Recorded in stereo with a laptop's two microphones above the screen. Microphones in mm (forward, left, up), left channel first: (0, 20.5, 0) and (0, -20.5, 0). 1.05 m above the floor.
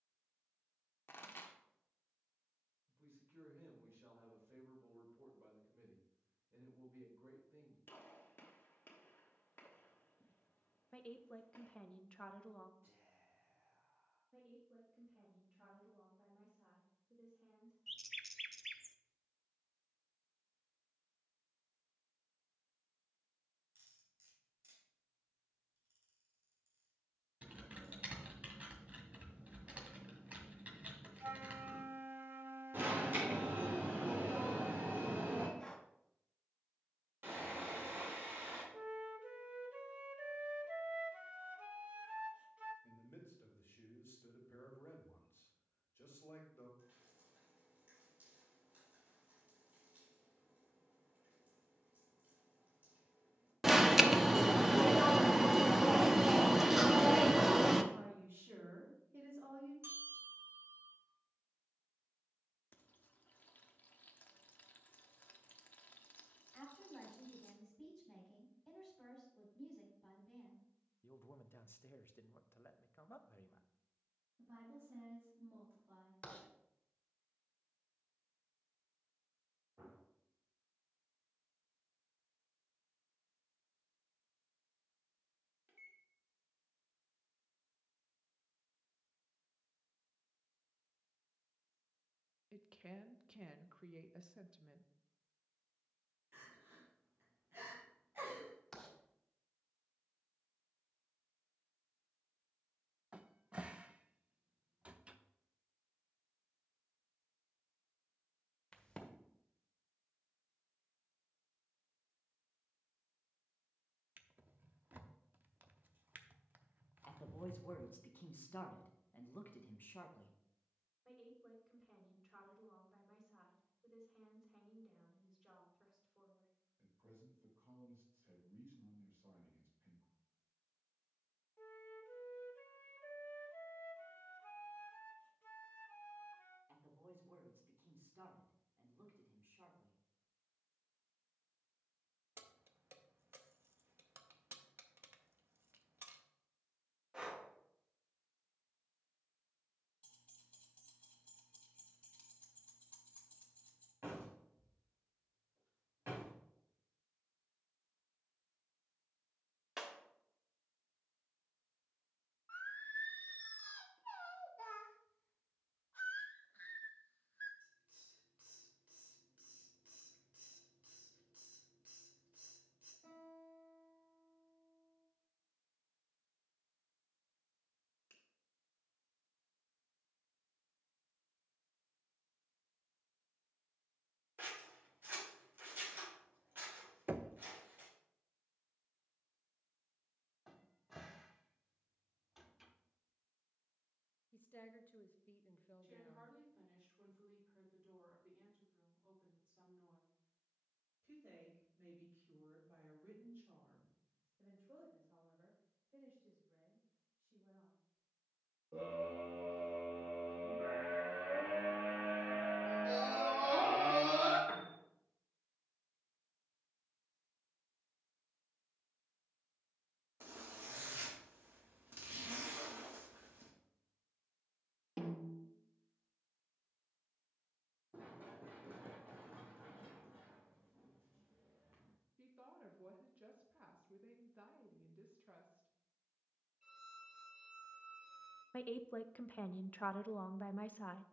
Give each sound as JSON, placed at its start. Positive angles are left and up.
{"t": 1.1, "sound": "a pop", "side_deg": 70, "distance_m": 1.1}
{"t": 2.9, "sound": "a man speaking", "side_deg": -85, "distance_m": 3.5}
{"t": 7.9, "sound": "a gunshot", "side_deg": 60, "distance_m": 1.2}
{"t": 10.9, "sound": "a woman speaking", "side_deg": 30, "distance_m": 0.9}
{"t": 12.8, "sound": "whispering", "side_deg": -75, "distance_m": 3.5}
{"t": 14.3, "sound": "a woman speaking", "side_deg": -30, "distance_m": 1.8}
{"t": 17.9, "sound": "a bird", "side_deg": 5, "distance_m": 0.6}
{"t": 23.8, "sound": "cutlery clinking", "side_deg": -75, "distance_m": 3.0}
{"t": 27.4, "sound": "typing on a keyboard", "side_deg": -35, "distance_m": 2.0}
{"t": 31.2, "sound": "a flute", "side_deg": -60, "distance_m": 0.6}
{"t": 32.7, "sound": "an alarm", "side_deg": -50, "distance_m": 3.0}
{"t": 35.6, "sound": "breathing", "side_deg": 20, "distance_m": 1.2}
{"t": 37.2, "sound": "sawing", "side_deg": -60, "distance_m": 4.0}
{"t": 38.7, "sound": "a flute", "side_deg": -40, "distance_m": 0.8}
{"t": 42.8, "sound": "a man speaking", "side_deg": 70, "distance_m": 2.0}
{"t": 46.8, "sound": "dripping", "side_deg": -50, "distance_m": 4.0}
{"t": 53.6, "sound": "an alarm", "side_deg": -5, "distance_m": 0.8}
{"t": 57.9, "sound": "a woman speaking", "side_deg": -75, "distance_m": 3.0}
{"t": 59.8, "sound": "a bell", "side_deg": -85, "distance_m": 4.5}
{"t": 62.7, "sound": "frying", "side_deg": 50, "distance_m": 0.8}
{"t": 66.5, "sound": "a woman speaking", "side_deg": 15, "distance_m": 2.5}
{"t": 71.0, "sound": "a man speaking", "side_deg": 65, "distance_m": 0.7}
{"t": 74.4, "sound": "a woman speaking", "side_deg": -80, "distance_m": 2.0}
{"t": 76.2, "sound": "writing", "side_deg": 30, "distance_m": 1.5}
{"t": 79.8, "sound": "a gunshot", "side_deg": -60, "distance_m": 5.0}
{"t": 85.7, "sound": "a microwave", "side_deg": -65, "distance_m": 1.6}
{"t": 92.5, "sound": "a woman speaking", "side_deg": -15, "distance_m": 0.6}
{"t": 96.3, "sound": "crying", "side_deg": -75, "distance_m": 5.0}
{"t": 98.7, "sound": "writing", "side_deg": 5, "distance_m": 1.5}
{"t": 103.1, "sound": "a cupboard door", "side_deg": -25, "distance_m": 0.6}
{"t": 108.7, "sound": "a crack", "side_deg": 30, "distance_m": 1.4}
{"t": 114.2, "sound": "a drawer", "side_deg": -45, "distance_m": 0.7}
{"t": 117.1, "sound": "a man speaking", "side_deg": 45, "distance_m": 1.0}
{"t": 121.0, "sound": "a woman speaking", "side_deg": -5, "distance_m": 4.5}
{"t": 126.8, "sound": "a man speaking", "side_deg": -80, "distance_m": 5.0}
{"t": 131.6, "sound": "a flute", "side_deg": 45, "distance_m": 0.8}
{"t": 136.7, "sound": "a man speaking", "side_deg": -55, "distance_m": 2.5}
{"t": 142.4, "sound": "keys jangling", "side_deg": -70, "distance_m": 0.6}
{"t": 147.1, "sound": "breathing", "side_deg": -25, "distance_m": 1.2}
{"t": 150.0, "sound": "keys jangling", "side_deg": 35, "distance_m": 1.1}
{"t": 154.0, "sound": "a door slam", "side_deg": -80, "distance_m": 5.0}
{"t": 159.8, "sound": "breaking glass", "side_deg": -5, "distance_m": 1.5}
{"t": 162.5, "sound": "singing", "side_deg": 40, "distance_m": 0.8}
{"t": 167.6, "sound": "a hiss", "side_deg": -40, "distance_m": 2.5}
{"t": 173.0, "sound": "a guitar", "side_deg": -50, "distance_m": 3.5}
{"t": 178.1, "sound": "a finger snap", "side_deg": 85, "distance_m": 1.9}
{"t": 184.4, "sound": "scissors", "side_deg": -55, "distance_m": 3.5}
{"t": 187.1, "sound": "knocking", "side_deg": -45, "distance_m": 0.6}
{"t": 190.5, "sound": "a cupboard door", "side_deg": -10, "distance_m": 0.7}
{"t": 194.3, "sound": "a woman speaking", "side_deg": 40, "distance_m": 0.7}
{"t": 195.8, "sound": "a woman speaking", "side_deg": -50, "distance_m": 3.0}
{"t": 201.0, "sound": "a woman speaking", "side_deg": -75, "distance_m": 5.0}
{"t": 204.4, "sound": "a woman speaking", "side_deg": -60, "distance_m": 4.0}
{"t": 208.7, "sound": "a scream", "side_deg": -70, "distance_m": 2.5}
{"t": 214.5, "sound": "a piano", "side_deg": 45, "distance_m": 1.5}
{"t": 220.2, "sound": "a zipper", "side_deg": -65, "distance_m": 1.6}
{"t": 225.0, "sound": "a snare drum", "side_deg": -15, "distance_m": 4.0}
{"t": 227.9, "sound": "running footsteps", "side_deg": -35, "distance_m": 2.5}
{"t": 232.2, "sound": "a woman speaking", "side_deg": -40, "distance_m": 1.3}
{"t": 236.6, "sound": "a violin", "side_deg": -5, "distance_m": 3.0}
{"t": 238.5, "sound": "a woman speaking", "side_deg": 45, "distance_m": 0.5}